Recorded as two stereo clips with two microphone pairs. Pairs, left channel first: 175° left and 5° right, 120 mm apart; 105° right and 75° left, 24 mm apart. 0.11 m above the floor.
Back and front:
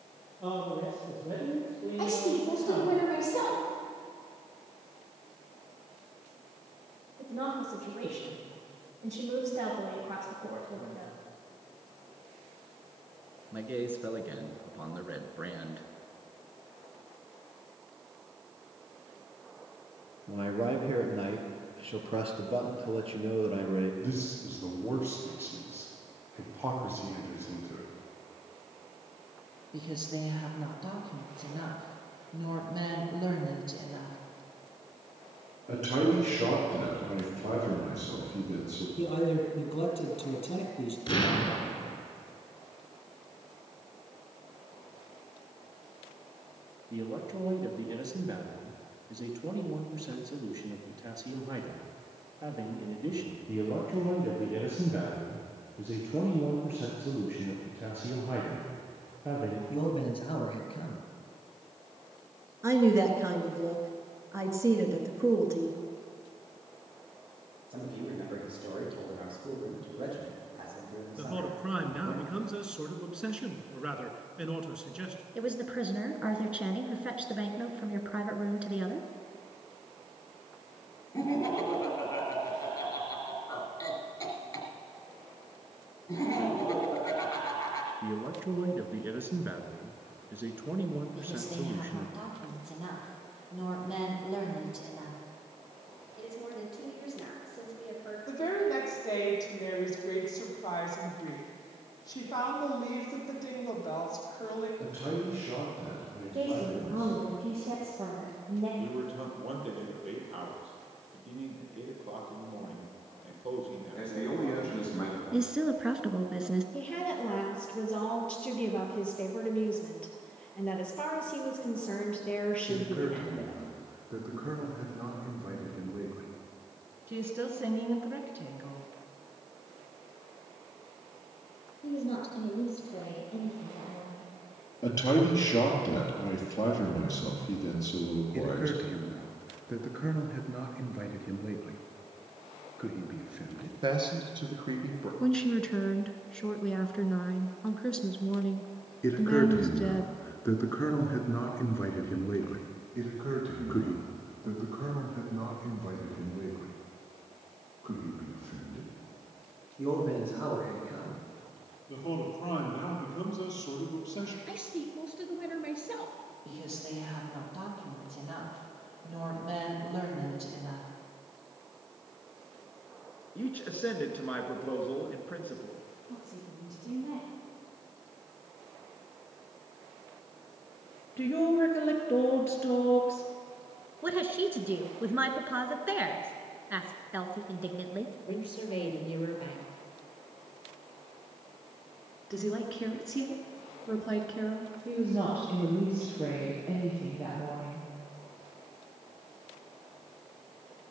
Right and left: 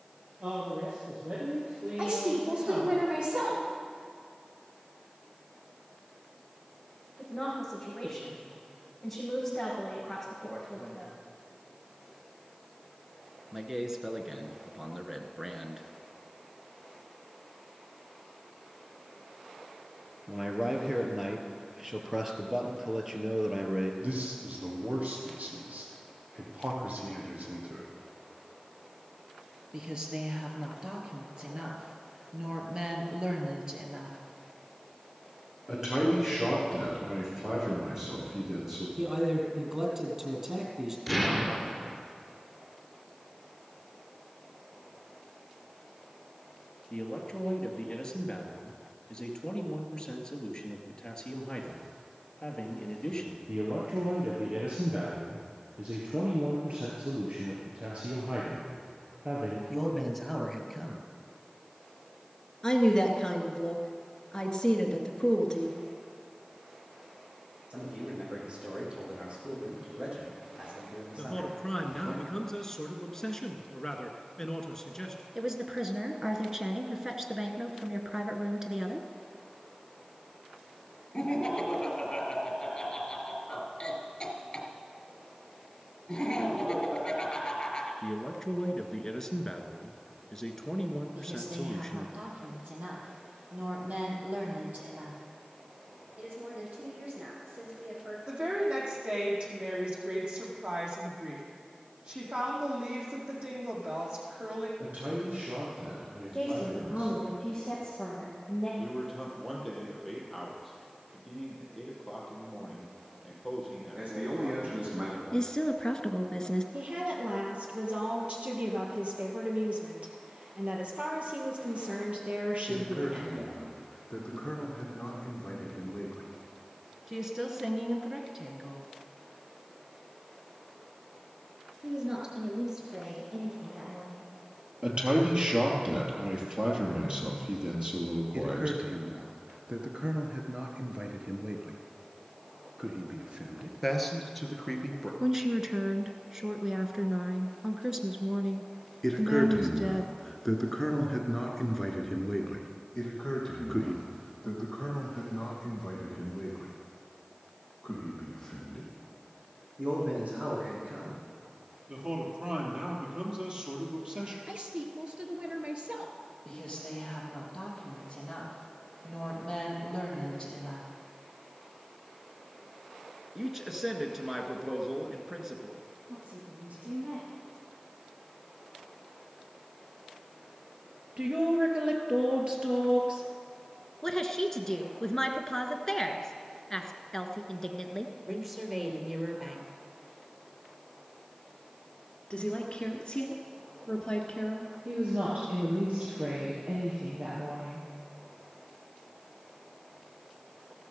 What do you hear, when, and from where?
0.4 s a man speaking: 75° left, 4 m; by 3.0 s 40° left, 4.5 m
2.0 s a woman speaking: 115° left, 6.5 m
7.2 s a woman speaking: 20° right, 6 m
13.5 s a man speaking: 35° left, 1.2 m
20.3 s a man speaking: 5° left, 1.9 m
24.0 s a man speaking: 65° left, 3.5 m
29.7 s a woman speaking: 30° left, 2.5 m
35.7 s a man speaking: 5° left, 6.5 m
39.0 s a man speaking: 145° left, 3.5 m
41.1 s an explosion: 160° left, 1.9 m
46.9 s a man speaking: 50° right, 2 m
53.5 s a man speaking: 60° left, 2.5 m
59.7 s a man speaking: 165° left, 2.0 m
62.6 s a woman speaking: 55° right, 1.8 m
67.7 s a man speaking: 35° left, 5 m
71.2 s a man speaking: 80° right, 1.2 m
75.3 s a woman speaking: 60° left, 1.3 m
81.1 s laughter: 140° right, 1.8 m
88.0 s a man speaking: 60° right, 1.2 m
91.2 s a woman speaking: 75° left, 4 m
96.2 s a woman speaking: 80° left, 5 m
98.3 s a woman speaking: 120° left, 4 m
104.8 s a man speaking: 65° left, 4.5 m
106.3 s a woman speaking: 25° right, 3.5 m
108.8 s a man speaking: 15° right, 3.5 m
114.0 s a man speaking: 95° left, 5.5 m
115.3 s a woman speaking: 90° right, 1.1 m
116.7 s a woman speaking: 95° left, 3 m
122.7 s a man speaking: 50° right, 4.5 m
127.1 s a woman speaking: 35° left, 1.4 m
131.8 s a woman speaking: 140° left, 4.5 m
134.8 s a man speaking: 120° left, 3 m
138.3 s a man speaking: 70° left, 1.8 m
143.8 s a man speaking: 15° right, 1.8 m
145.2 s a woman speaking: 105° left, 1.1 m
149.0 s a man speaking: 170° right, 1.6 m
152.9 s a man speaking: 25° right, 4 m
159.8 s a man speaking: 65° left, 6 m
161.9 s a man speaking: 120° left, 3 m
164.5 s a woman speaking: 70° left, 1.8 m
166.4 s a woman speaking: 30° right, 4.5 m
173.3 s a man speaking: 125° left, 1.5 m
176.1 s a woman speaking: 50° left, 5.5 m
181.2 s a woman speaking: 110° left, 2 m
184.0 s a woman speaking: 55° right, 1.1 m
188.2 s a woman speaking: 145° left, 2.5 m
192.3 s a woman speaking: 110° right, 1.5 m
194.8 s a woman speaking: 65° left, 3 m